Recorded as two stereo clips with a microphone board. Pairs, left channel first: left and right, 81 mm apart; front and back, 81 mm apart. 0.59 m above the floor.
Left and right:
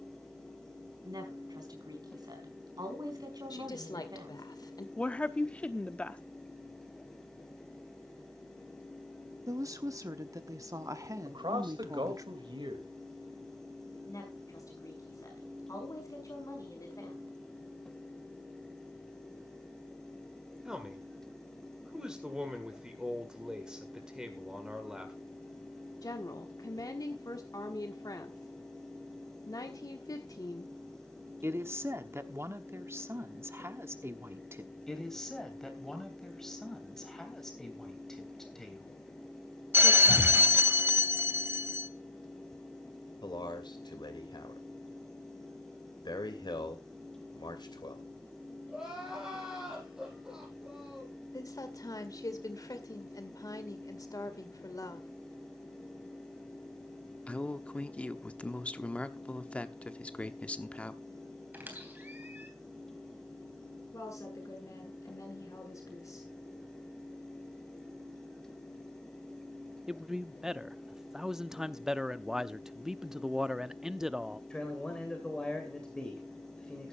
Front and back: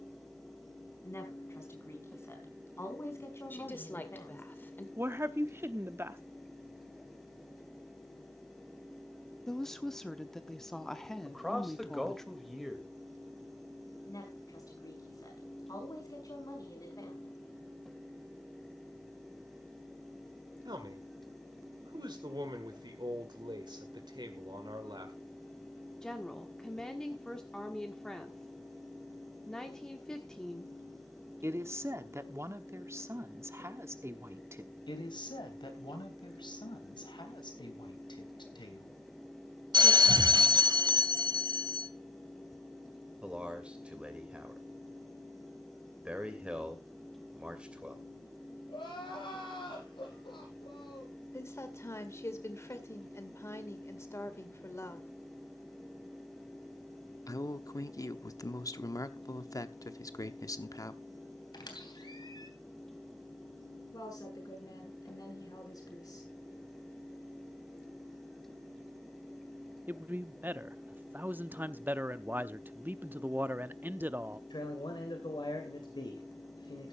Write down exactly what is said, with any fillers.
Never trust a Greek, he said. Always get your money. She disliked bath. And where have you hidden the bath? Those who asserted that they saw a head across the Gulf of years. Never trust a Greek, he said. Always get your money in advance. Tell me, who is the woman with the old lace at the table on our left? General, commanding First Army in France. nineteen fifteen. It is said that one of their sons has a white tip. It is said that one of their sons has a white tipped tail. Pillars to Lady Howard. Berry Hill, March twelfth. Since that time she has been fretting and pining and starving for love. I will acquaint you with the most remarkable effect of his greatness and power. Well said the good man, and then he held his peace. It would be better, a thousand times better and wiser, to leap into the water and end it all. Trailing one end of the wire in its beak, Phoenix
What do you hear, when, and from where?
1.0 s a woman speaking: 55° right, 4.5 m
3.5 s a woman speaking: 60° left, 2 m
5.0 s a woman speaking: 150° left, 1.0 m
9.5 s a woman speaking: 85° right, 0.9 m
11.2 s a man speaking: 90° right, 2.5 m
14.1 s a woman speaking: 40° left, 7 m
20.6 s a man speaking: 175° right, 2.0 m
26.0 s a woman speaking: 80° left, 1.5 m
31.4 s a woman speaking: 140° right, 1.1 m
34.9 s a woman speaking: 5° left, 3.5 m
39.7 s a bell: 155° right, 0.9 m
43.2 s a man speaking: 105° left, 2.5 m
48.7 s crying: 10° right, 7 m
51.3 s a woman speaking: 50° left, 2 m
57.3 s a man speaking: 20° left, 1.0 m
61.5 s a squeak: 25° right, 3 m
63.9 s a woman speaking: 40° left, 6.5 m
69.9 s a man speaking: 170° right, 0.6 m
74.5 s a man speaking: 10° left, 3 m